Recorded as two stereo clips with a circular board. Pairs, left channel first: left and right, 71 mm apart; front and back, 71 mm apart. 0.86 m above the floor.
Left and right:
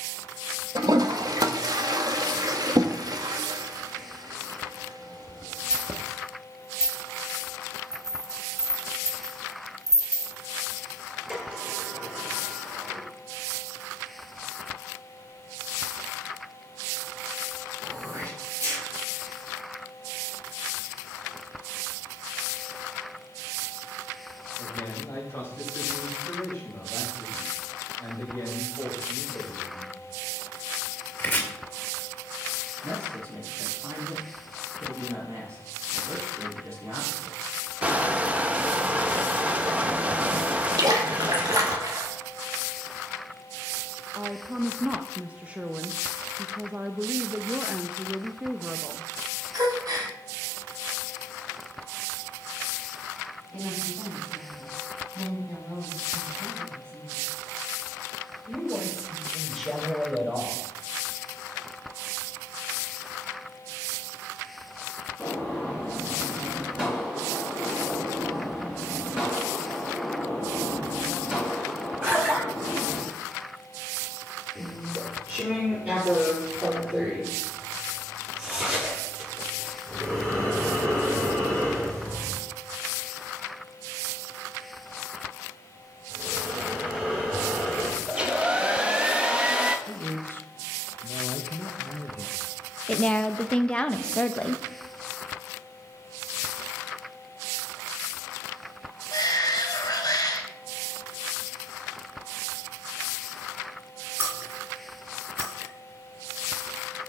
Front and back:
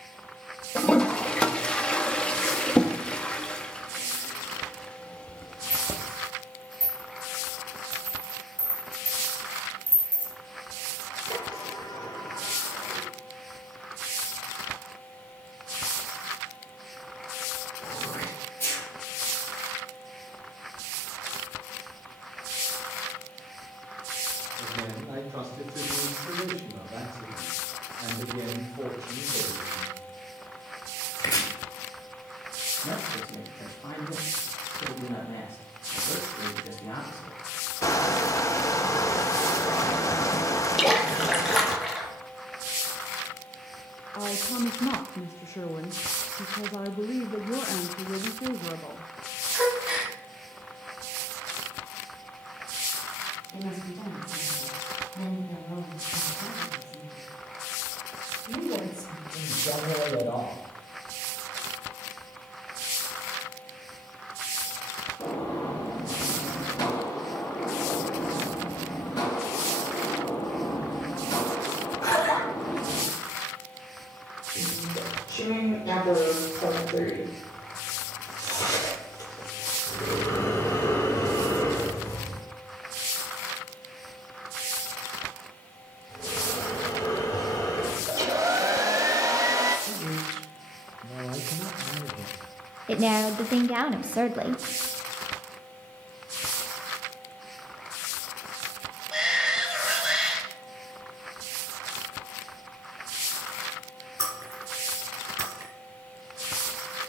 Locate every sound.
0.8 s a toilet flushing: 75° right, 0.8 m
5.7 s a rattle: 115° right, 2.5 m
11.3 s a sliding door: 10° right, 5 m
17.8 s throat clearing: 55° right, 6.5 m
24.6 s a man speaking: 145° left, 4 m
31.2 s chopping: 25° left, 2 m
32.8 s a man speaking: 45° right, 6 m
37.8 s crushing: 25° right, 0.7 m
40.8 s a splash: 95° right, 1.7 m
44.1 s a woman speaking: 25° right, 0.5 m
49.5 s a gasp: 105° right, 2 m
53.5 s a woman speaking: 40° right, 6 m
58.5 s a man speaking: 10° right, 4 m
65.2 s a gunshot: 15° right, 3.5 m
72.0 s a splash: 30° right, 5.5 m
74.5 s chewing: 25° right, 6.5 m
79.9 s breathing: 45° right, 5.5 m
86.1 s breathing: 20° right, 4.5 m
88.1 s a hair dryer: 160° right, 0.9 m
89.9 s a man speaking: 75° left, 1.1 m
92.9 s a woman speaking: 140° left, 0.7 m
99.1 s a shout: 105° left, 2.5 m
104.2 s breaking glass: 140° right, 2.5 m